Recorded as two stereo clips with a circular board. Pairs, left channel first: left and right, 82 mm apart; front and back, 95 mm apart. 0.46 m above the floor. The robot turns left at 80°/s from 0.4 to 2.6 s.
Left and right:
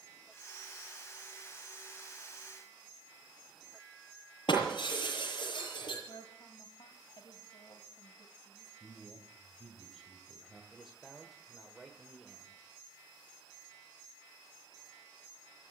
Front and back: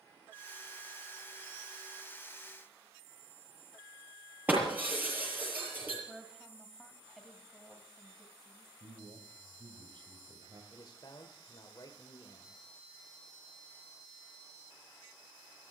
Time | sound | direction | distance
4.5 | breaking glass | 110° left | 7 m
6.1 | a woman speaking | 90° left | 3 m
8.8 | a man speaking | 175° left | 3 m
10.7 | a man speaking | 5° right | 1.7 m